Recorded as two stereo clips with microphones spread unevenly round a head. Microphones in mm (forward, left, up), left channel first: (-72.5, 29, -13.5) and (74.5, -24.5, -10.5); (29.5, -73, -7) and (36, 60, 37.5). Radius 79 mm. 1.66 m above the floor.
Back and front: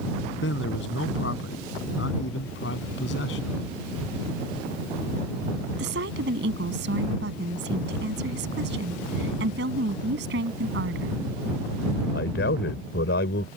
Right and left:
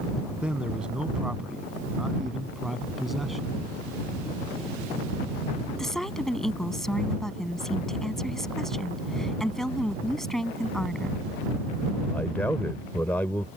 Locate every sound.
0.4 s a man speaking: 170° left; by 3.6 s 175° left
5.8 s a woman speaking: 5° right
12.1 s a man speaking: straight behind